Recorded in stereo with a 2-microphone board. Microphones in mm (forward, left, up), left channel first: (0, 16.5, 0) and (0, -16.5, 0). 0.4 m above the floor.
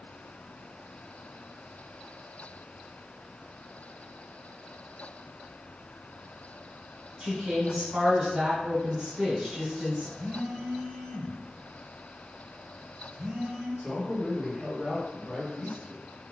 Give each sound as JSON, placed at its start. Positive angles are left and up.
{"t": 7.2, "sound": "a woman speaking", "side_deg": -30, "distance_m": 1.1}
{"t": 10.2, "sound": "a phone buzzing", "side_deg": -35, "distance_m": 0.6}
{"t": 13.8, "sound": "a man speaking", "side_deg": 20, "distance_m": 1.0}